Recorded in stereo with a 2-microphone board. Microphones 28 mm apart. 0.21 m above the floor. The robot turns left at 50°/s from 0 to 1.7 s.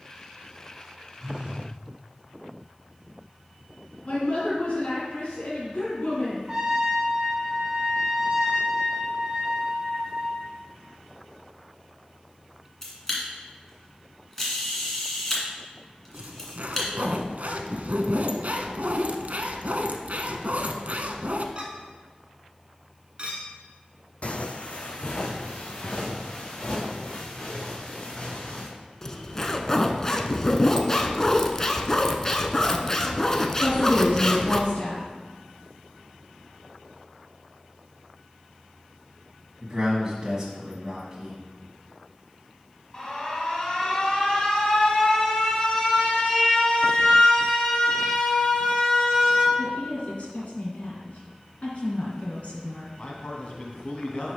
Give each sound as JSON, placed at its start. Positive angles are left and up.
{"t": 1.2, "sound": "a phone buzzing", "side_deg": -25, "distance_m": 1.6}
{"t": 4.0, "sound": "a woman speaking", "side_deg": 45, "distance_m": 1.9}
{"t": 6.5, "sound": "a trumpet", "side_deg": -25, "distance_m": 1.1}
{"t": 12.8, "sound": "a camera shutter", "side_deg": 10, "distance_m": 1.9}
{"t": 16.1, "sound": "a zipper", "side_deg": -60, "distance_m": 0.6}
{"t": 21.6, "sound": "a clink", "side_deg": -40, "distance_m": 1.2}
{"t": 24.2, "sound": "footsteps", "side_deg": 55, "distance_m": 0.6}
{"t": 29.0, "sound": "a zipper", "side_deg": 15, "distance_m": 0.6}
{"t": 33.6, "sound": "a woman speaking", "side_deg": 50, "distance_m": 2.5}
{"t": 39.6, "sound": "a man speaking", "side_deg": -15, "distance_m": 1.3}
{"t": 42.9, "sound": "an alarm", "side_deg": 25, "distance_m": 1.3}
{"t": 49.6, "sound": "a woman speaking", "side_deg": 55, "distance_m": 2.5}
{"t": 53.0, "sound": "a man speaking", "side_deg": 40, "distance_m": 1.5}